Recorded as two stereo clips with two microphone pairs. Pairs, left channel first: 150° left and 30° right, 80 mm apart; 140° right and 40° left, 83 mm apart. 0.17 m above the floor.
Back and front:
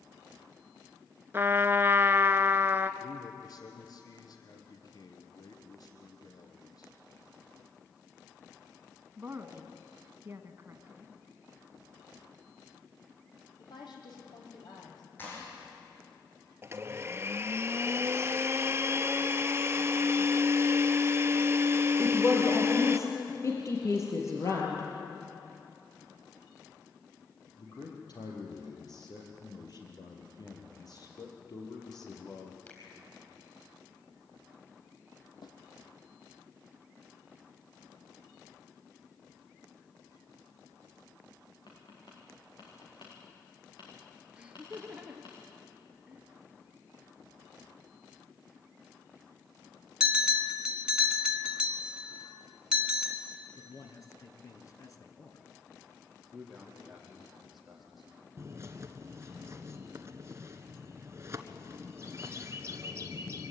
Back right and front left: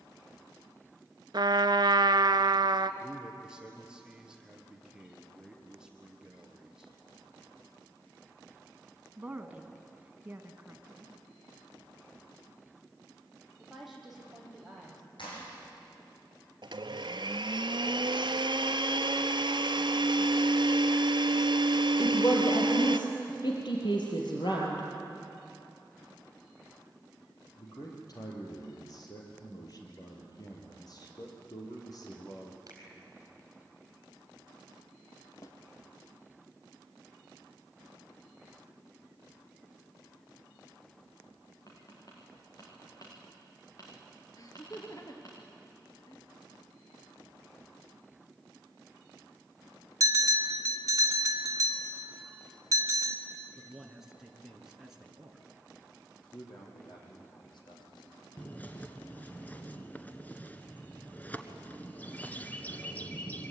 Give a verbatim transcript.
We that the seven seas have became great whispering galleries. Borrowing, the other correctly. If I should disappoint the eyes. It was at least fifty paces round. The great tidal wave set in motion by the piano and swept over the Siglov. But one has to take things as they are. We're down to that as fast as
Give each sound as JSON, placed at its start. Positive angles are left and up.
{"t": 1.3, "sound": "a trumpet", "azimuth_deg": 25, "distance_m": 0.8}
{"t": 3.0, "sound": "a man speaking", "azimuth_deg": 120, "distance_m": 3.5}
{"t": 9.2, "sound": "a woman speaking", "azimuth_deg": -20, "distance_m": 1.7}
{"t": 13.6, "sound": "a woman speaking", "azimuth_deg": 130, "distance_m": 6.0}
{"t": 15.2, "sound": "a clap", "azimuth_deg": -145, "distance_m": 8.5}
{"t": 16.6, "sound": "a blender", "azimuth_deg": 25, "distance_m": 1.2}
{"t": 22.0, "sound": "a woman speaking", "azimuth_deg": -160, "distance_m": 4.5}
{"t": 27.6, "sound": "a man speaking", "azimuth_deg": 180, "distance_m": 5.0}
{"t": 32.7, "sound": "a finger snap", "azimuth_deg": 85, "distance_m": 4.5}
{"t": 35.4, "sound": "a snare drum", "azimuth_deg": 170, "distance_m": 2.0}
{"t": 41.7, "sound": "tapping", "azimuth_deg": 175, "distance_m": 8.5}
{"t": 44.4, "sound": "laughter", "azimuth_deg": -105, "distance_m": 3.5}
{"t": 50.0, "sound": "a bell", "azimuth_deg": 40, "distance_m": 2.0}
{"t": 53.6, "sound": "a man speaking", "azimuth_deg": 125, "distance_m": 2.5}
{"t": 56.2, "sound": "a man speaking", "azimuth_deg": -120, "distance_m": 6.5}
{"t": 58.4, "sound": "a bird", "azimuth_deg": -75, "distance_m": 1.5}